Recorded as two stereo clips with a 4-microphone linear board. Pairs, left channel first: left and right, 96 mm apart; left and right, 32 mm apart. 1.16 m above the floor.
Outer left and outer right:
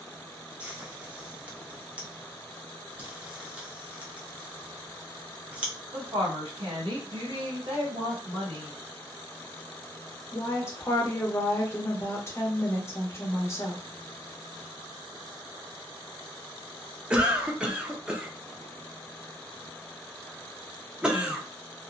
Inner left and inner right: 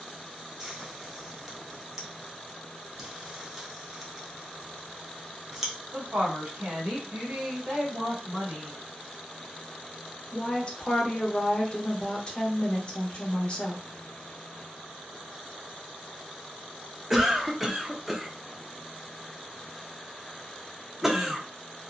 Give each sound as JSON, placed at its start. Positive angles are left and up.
{"t": 0.6, "sound": "frying", "side_deg": -10, "distance_m": 0.7}
{"t": 5.9, "sound": "a woman speaking", "side_deg": -75, "distance_m": 1.3}
{"t": 10.3, "sound": "a woman speaking", "side_deg": 30, "distance_m": 0.7}
{"t": 17.1, "sound": "a cough", "side_deg": -10, "distance_m": 0.6}